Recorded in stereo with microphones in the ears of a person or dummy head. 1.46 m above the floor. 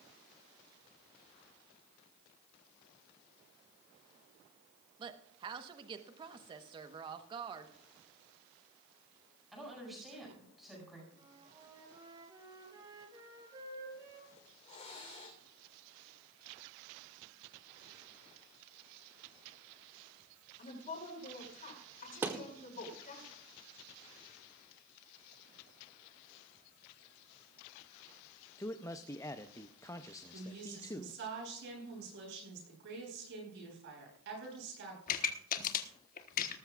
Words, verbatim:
But how shall we get the process server off guard? I don't understand, said Grant. I'm in bottom of the attack. I take it into the boat. To it must be added the consciousness that he too. Massage Skin Home Solution is the greatest skin beautifier ever discovered.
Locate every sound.
5.0 s a woman speaking: 25° right (ahead or behind), 1.2 m
9.5 s a woman speaking: centre (ahead or behind), 8 m
11.1 s a flute: 25° right (ahead or behind), 8 m
14.4 s a hiss: 35° left (ahead or behind), 3.5 m
20.6 s a woman speaking: 40° left (ahead or behind), 6 m
22.2 s a thud: 10° right (ahead or behind), 1.2 m
28.6 s a man speaking: 20° left (ahead or behind), 0.6 m
30.3 s a woman speaking: 65° right (ahead or behind), 9.5 m
35.1 s a pop: 50° left (ahead or behind), 1.2 m